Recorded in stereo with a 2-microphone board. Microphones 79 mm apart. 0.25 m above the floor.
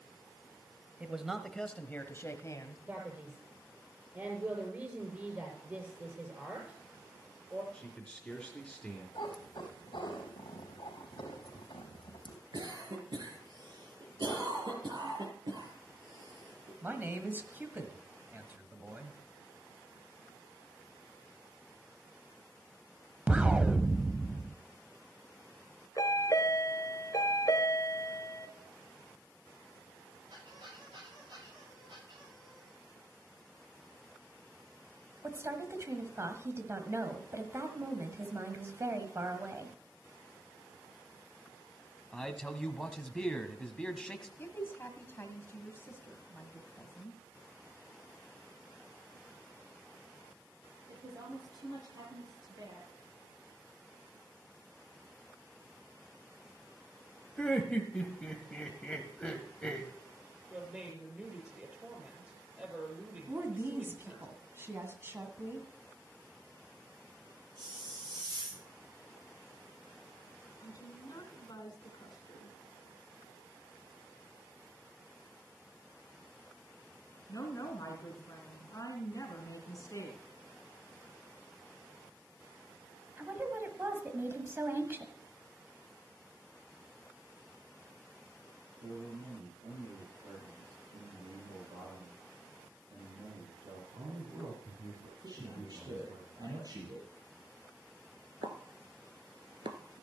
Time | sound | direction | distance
1.0 | a man speaking | 15° right (ahead or behind) | 1.2 m
2.9 | a man speaking | 25° right (ahead or behind) | 6.5 m
7.7 | a man speaking | 5° left (ahead or behind) | 3 m
9.2 | a cat meowing | 80° left | 3.5 m
12.5 | a cough | 65° right (ahead or behind) | 5.5 m
16.8 | a man speaking | 25° right (ahead or behind) | 1.4 m
23.3 | an explosion | 15° right (ahead or behind) | 0.6 m
26.0 | a chime | 50° left (ahead or behind) | 1.3 m
30.3 | a squeak | 65° right (ahead or behind) | 6 m
35.2 | a woman speaking | 35° right (ahead or behind) | 1.6 m
42.1 | a man speaking | 10° left (ahead or behind) | 1.4 m
44.4 | a woman speaking | 30° left (ahead or behind) | 2.0 m
50.9 | a woman speaking | 55° right (ahead or behind) | 6.5 m
57.4 | laughter | 10° left (ahead or behind) | 1.2 m
60.5 | a woman speaking | 20° right (ahead or behind) | 5.5 m
63.3 | a woman speaking | 30° right (ahead or behind) | 2 m
67.6 | a hiss | 60° right (ahead or behind) | 9 m
70.6 | a woman speaking | 50° left (ahead or behind) | 2.5 m
77.3 | a woman speaking | 40° left (ahead or behind) | 3.5 m
83.2 | a woman speaking | 30° right (ahead or behind) | 1.3 m
88.8 | a man speaking | 75° right (ahead or behind) | 6 m
93.9 | a man speaking | 55° right (ahead or behind) | 2.5 m
95.2 | a man speaking | 55° right (ahead or behind) | 5.5 m
98.4 | a pop | 80° right | 1.0 m